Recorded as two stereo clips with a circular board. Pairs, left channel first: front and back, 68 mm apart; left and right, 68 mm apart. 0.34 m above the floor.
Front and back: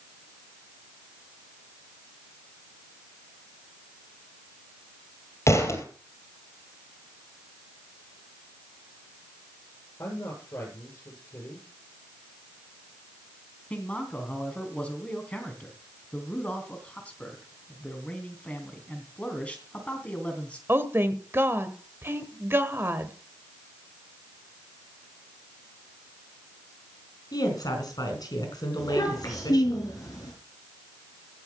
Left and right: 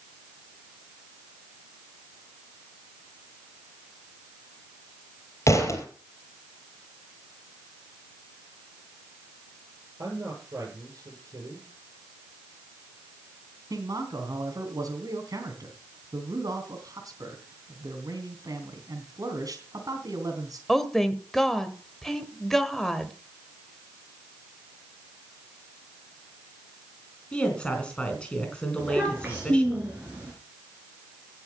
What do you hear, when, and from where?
5.5 s a thud: 45° left, 3 m
10.0 s a man speaking: 55° right, 6.5 m
13.7 s a man speaking: 70° right, 3 m
20.7 s a woman speaking: 170° left, 1.4 m
27.3 s a woman speaking: 15° left, 4 m
28.8 s a child speaking: 25° right, 4.5 m